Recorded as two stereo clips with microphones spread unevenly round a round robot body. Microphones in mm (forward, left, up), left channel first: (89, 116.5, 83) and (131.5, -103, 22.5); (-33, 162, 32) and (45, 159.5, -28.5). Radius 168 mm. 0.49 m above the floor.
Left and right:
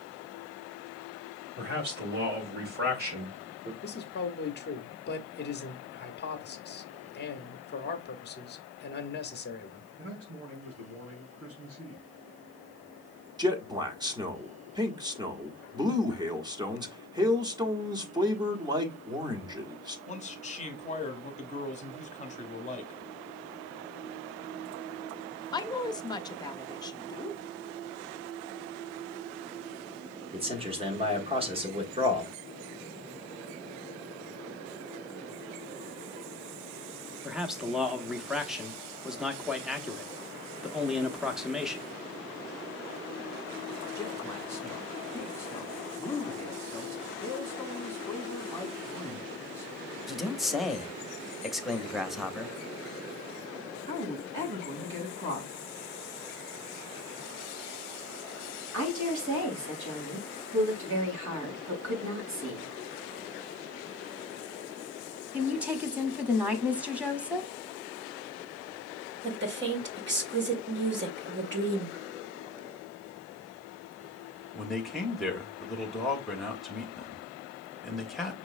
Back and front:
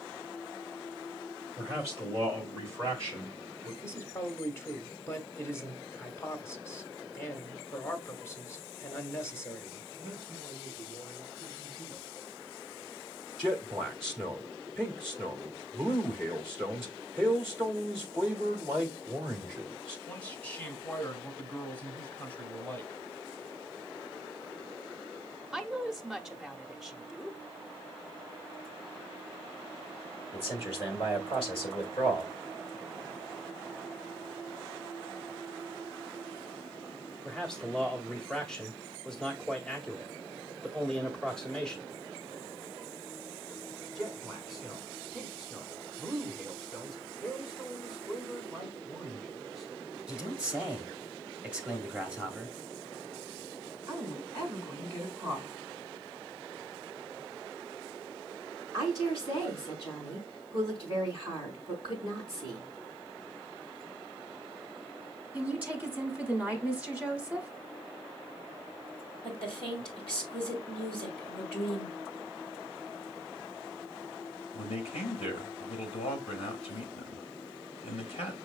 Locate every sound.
1.6 s a man speaking: 100° right, 2.5 m; by 3.7 s 50° right, 1.9 m
3.8 s a man speaking: 70° left, 0.9 m
10.0 s a man speaking: 110° right, 3.5 m
13.4 s a man speaking: 35° right, 1.3 m
20.1 s a man speaking: 40° left, 1.3 m
25.5 s a woman speaking: 15° left, 0.9 m
30.3 s a man speaking: 110° right, 1.2 m
37.2 s a man speaking: 15° right, 0.8 m
44.0 s a man speaking: 5° left, 1.6 m
50.1 s a man speaking: 5° right, 1.2 m
53.9 s a woman speaking: 95° right, 3.5 m
58.7 s a woman speaking: 95° right, 2.5 m
65.3 s a woman speaking: 10° right, 1.4 m
69.2 s a woman speaking: 75° right, 1.8 m
74.5 s a man speaking: 145° right, 1.0 m